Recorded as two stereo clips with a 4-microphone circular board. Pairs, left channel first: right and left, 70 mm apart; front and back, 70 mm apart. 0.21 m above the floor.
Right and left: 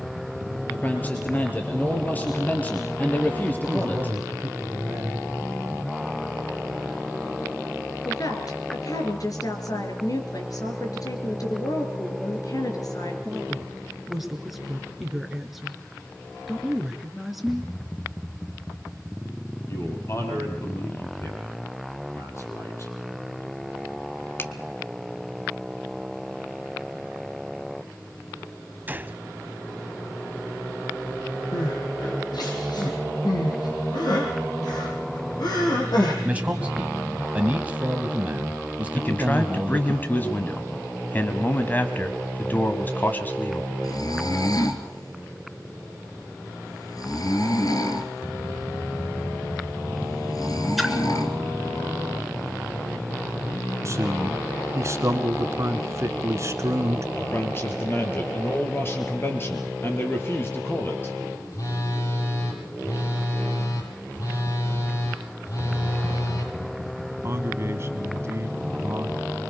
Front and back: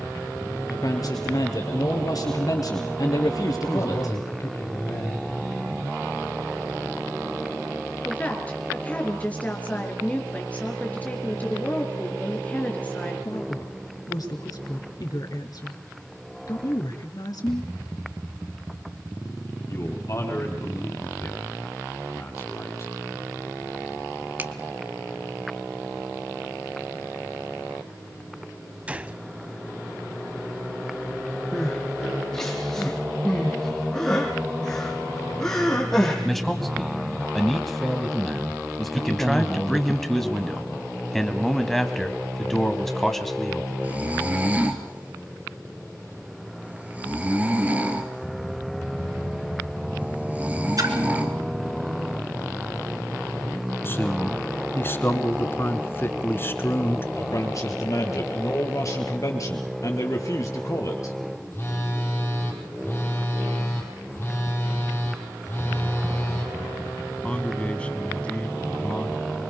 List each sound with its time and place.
0.7 s a man speaking: 25° right, 4 m
3.7 s a man speaking: 40° left, 3.5 m
8.1 s a woman speaking: 70° right, 4.5 m
13.2 s a woman speaking: straight ahead, 3.5 m
19.7 s a man speaking: 40° right, 6.5 m
24.4 s a finger snap: 130° right, 1.0 m
28.9 s a gunshot: 125° left, 0.5 m
31.5 s crying: 85° right, 6 m
36.2 s a man speaking: 80° left, 1.5 m
38.9 s a man speaking: 80° right, 1.6 m
43.8 s snoring: 115° right, 2 m
50.8 s a splash: straight behind, 2.5 m
53.9 s a man speaking: 50° left, 1.9 m
57.1 s a man speaking: 35° right, 4 m
61.5 s a phone buzzing: 60° right, 5.5 m
67.2 s a man speaking: 65° left, 1.3 m